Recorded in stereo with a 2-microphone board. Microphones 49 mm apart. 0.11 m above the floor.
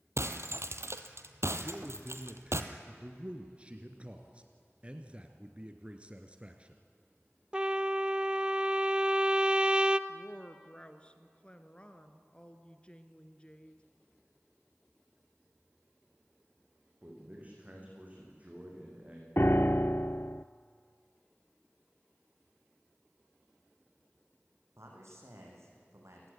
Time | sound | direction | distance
0.2 | breaking glass | 70° right (ahead or behind) | 1.3 m
1.6 | a man speaking | 25° right (ahead or behind) | 2.0 m
7.5 | a trumpet | 20° right (ahead or behind) | 0.6 m
10.1 | a woman speaking | 25° left (ahead or behind) | 1.5 m
17.0 | a man speaking | 30° right (ahead or behind) | 8 m
19.4 | a piano | 55° left (ahead or behind) | 0.5 m
24.8 | a man speaking | 75° right (ahead or behind) | 6.5 m